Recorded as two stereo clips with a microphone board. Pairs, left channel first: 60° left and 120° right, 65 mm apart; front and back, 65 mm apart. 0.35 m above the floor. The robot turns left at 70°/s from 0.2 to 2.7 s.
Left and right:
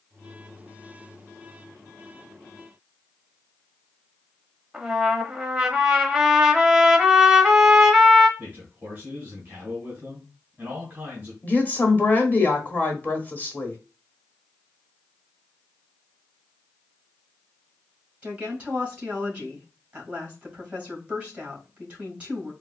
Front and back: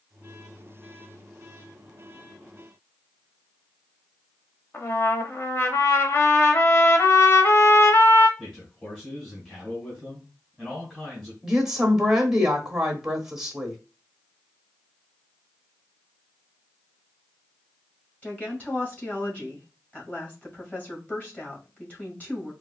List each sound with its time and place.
4.7 s a trumpet: 40° right, 0.6 m
8.4 s a man speaking: 75° right, 1.7 m
11.4 s a woman speaking: 105° left, 1.1 m
18.2 s a woman speaking: 60° right, 2 m